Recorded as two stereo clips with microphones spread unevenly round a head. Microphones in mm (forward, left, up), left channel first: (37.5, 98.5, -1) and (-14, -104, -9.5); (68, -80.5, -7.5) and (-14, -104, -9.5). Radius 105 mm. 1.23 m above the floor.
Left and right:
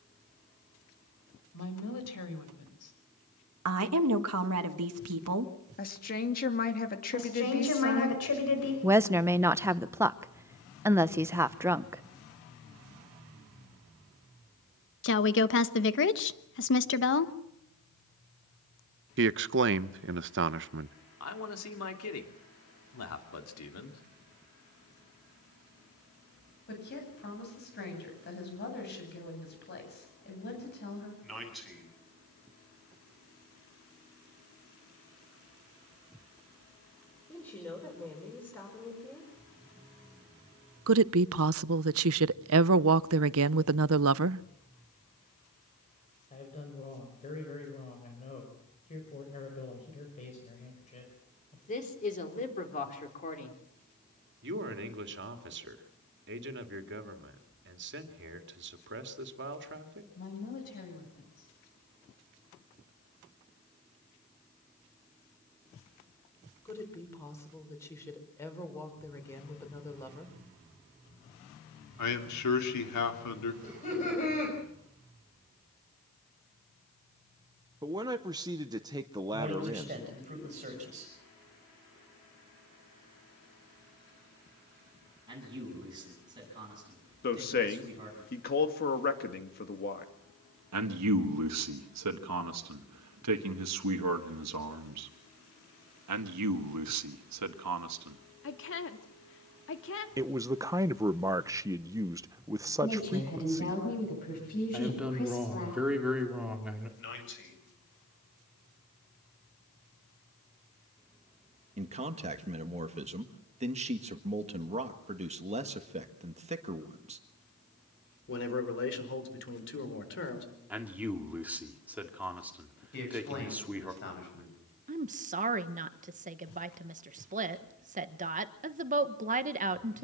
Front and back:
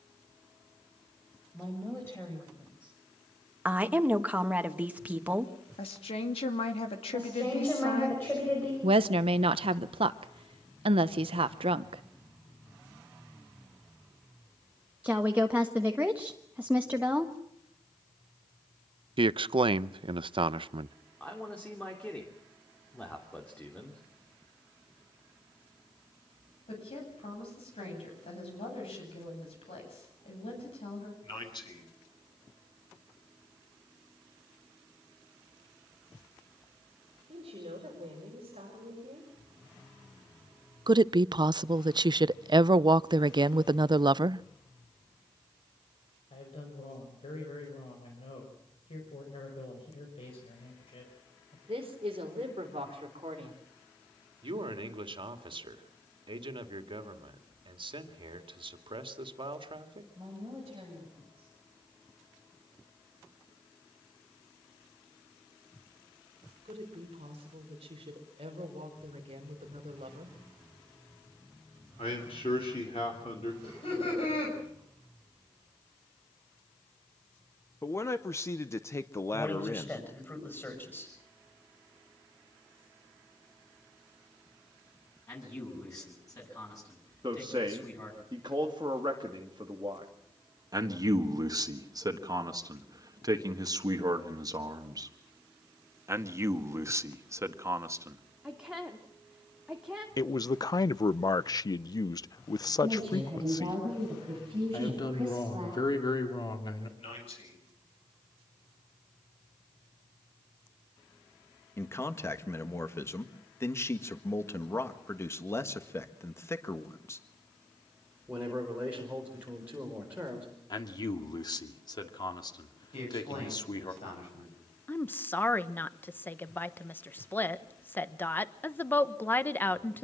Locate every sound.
1.5 s a woman speaking: 95° left, 5 m
3.6 s a woman speaking: 90° right, 1.7 m
5.8 s a woman speaking: 25° left, 2.5 m
7.1 s a woman speaking: 95° left, 5 m
8.8 s a woman speaking: straight behind, 0.8 m
15.0 s a woman speaking: 115° left, 1.2 m
19.2 s a man speaking: 145° right, 0.7 m
21.2 s a man speaking: 100° left, 3 m
26.7 s a woman speaking: 35° left, 9 m
31.2 s a man speaking: 15° right, 8.5 m
37.3 s a woman speaking: 160° left, 5.5 m
40.9 s a woman speaking: 130° right, 0.6 m
46.3 s a man speaking: 20° left, 4.5 m
51.7 s a man speaking: 135° left, 4 m
54.4 s a man speaking: 145° right, 2.5 m
60.1 s a woman speaking: 120° left, 8.5 m
66.7 s a woman speaking: 155° left, 4 m
72.0 s a man speaking: 80° left, 3 m
73.6 s laughter: 20° left, 6 m
77.8 s a man speaking: 35° right, 0.9 m
79.3 s a man speaking: 50° right, 7 m
85.3 s a man speaking: 35° right, 8 m
87.2 s a man speaking: 125° left, 2 m
90.7 s a man speaking: 120° right, 1.5 m
96.1 s a man speaking: 105° right, 1.6 m
98.4 s a woman speaking: 110° left, 2 m
100.2 s a man speaking: 30° right, 0.7 m
102.8 s a woman speaking: 125° left, 8.5 m
104.7 s a man speaking: 20° right, 3.5 m
107.0 s a man speaking: 40° left, 8 m
111.8 s a man speaking: 45° right, 1.6 m
118.3 s a man speaking: 115° left, 4.5 m
120.7 s a man speaking: 20° right, 2.5 m
122.9 s a man speaking: 35° left, 9 m
124.9 s a woman speaking: 50° right, 1.2 m